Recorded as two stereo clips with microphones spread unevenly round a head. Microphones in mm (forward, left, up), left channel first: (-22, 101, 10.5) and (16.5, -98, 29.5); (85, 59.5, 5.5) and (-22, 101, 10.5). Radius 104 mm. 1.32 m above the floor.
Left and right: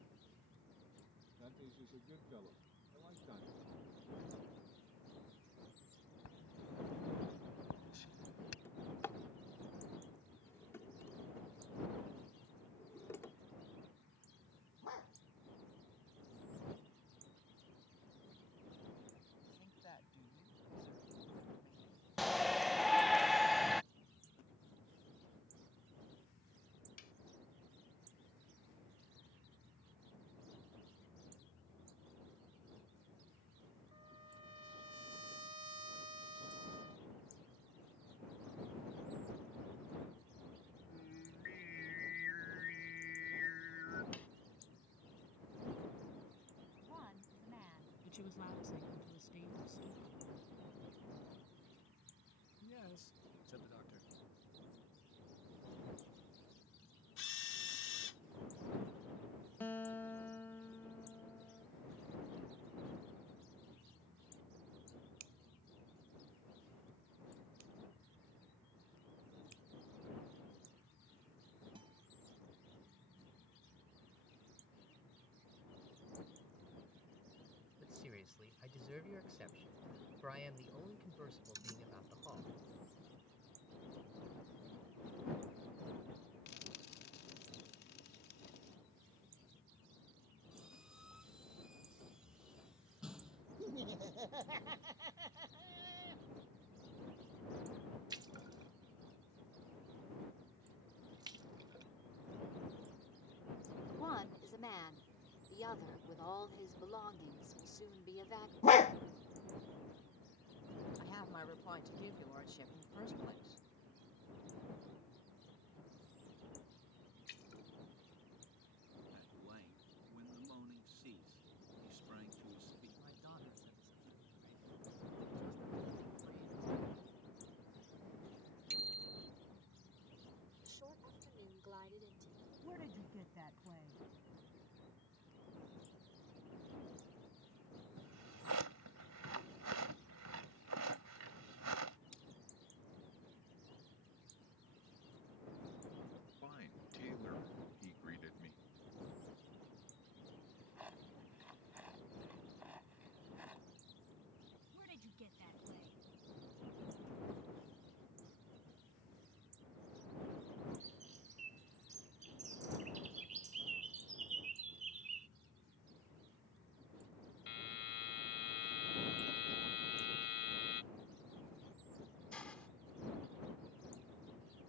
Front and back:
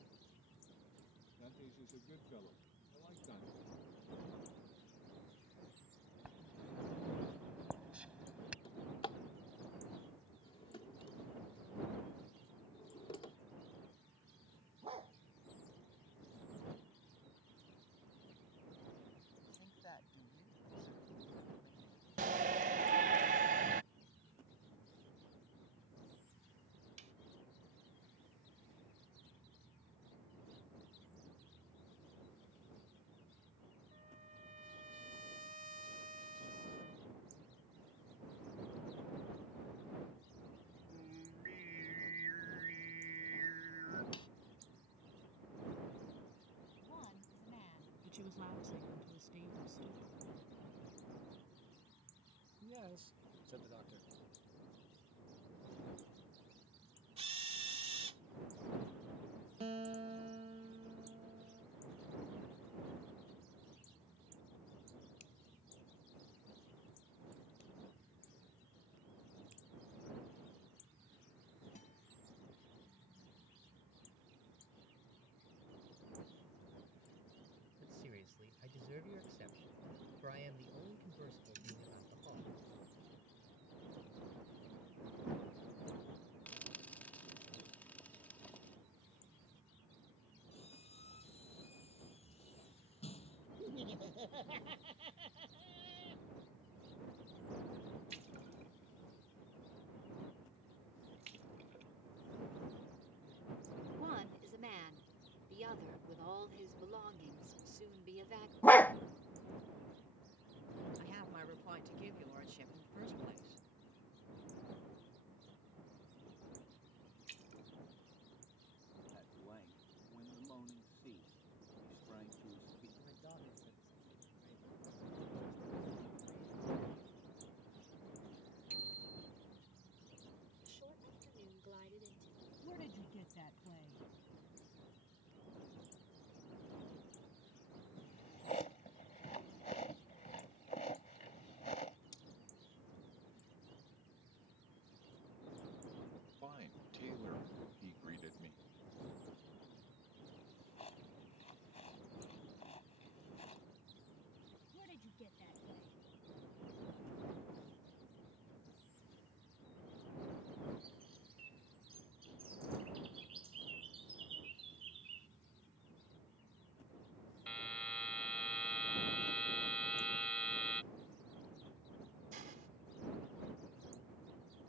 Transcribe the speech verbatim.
Dante's is a good fellow. I like Dante. Think that, do you? She was lapsing into a state of stupor. Yes, said the doctor. Seriously, I deserve your exception, for I am the only conversable being about the hall. One is a man. The other, with all his belongings, will soon be evacuated. I have my reply to give, your lordship, in the first place. At length, when the moaning ceased, he sprang to his feet. My daughter said the short afternoon glided into. Where did you get that play? Fine, Taylor, he greeted me. Where did you get that thing?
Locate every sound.
1.4 s a man speaking: 10° right
6.2 s writing: 80° left
8.7 s a drawer: 20° left
14.8 s a dog barking: 125° left
19.4 s a woman speaking: 30° left
22.2 s a shout: 165° right
27.0 s a snare drum: 150° left
33.9 s a trumpet: 145° right
40.9 s singing: 145° left
44.1 s a snare drum: 15° left
46.7 s a woman speaking: 5° left
48.0 s a woman speaking: 155° left
52.6 s a man speaking: 115° left
57.2 s a drill: 130° left
59.6 s a guitar: 175° right
65.2 s a finger snap: 80° right
71.8 s a guitar: 10° right
77.8 s a man speaking: 165° right
81.5 s keys jangling: 155° right
86.5 s frying: 55° left
90.5 s a squeak: 5° left
93.6 s laughter: 155° right
98.1 s a splash: 150° right
103.8 s a woman speaking: 175° left
108.6 s a dog barking: 50° left
111.0 s a woman speaking: 175° left
117.3 s a splash: 145° left
119.1 s a man speaking: 100° right
123.0 s a man speaking: 70° right
128.7 s a bicycle bell: 120° right
130.6 s a woman speaking: 150° right
132.6 s a woman speaking: straight ahead
138.0 s a drawer: 80° right
142.1 s cutlery clinking: 10° left
146.4 s a man speaking: 125° left
150.4 s a drawer: straight ahead
154.7 s a woman speaking: 70° right
160.8 s a bird: 135° right
167.5 s a buzzer: 60° left
172.3 s a hiss: 175° right